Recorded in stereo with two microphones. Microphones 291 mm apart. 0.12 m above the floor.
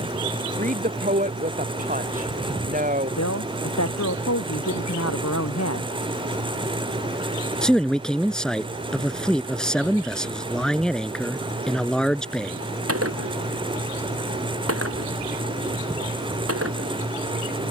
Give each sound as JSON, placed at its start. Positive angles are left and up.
{"t": 0.6, "sound": "a woman speaking", "side_deg": -30}
{"t": 3.2, "sound": "a man speaking", "side_deg": 60}
{"t": 7.6, "sound": "a man speaking", "side_deg": 5}
{"t": 12.9, "sound": "a gunshot", "side_deg": -55}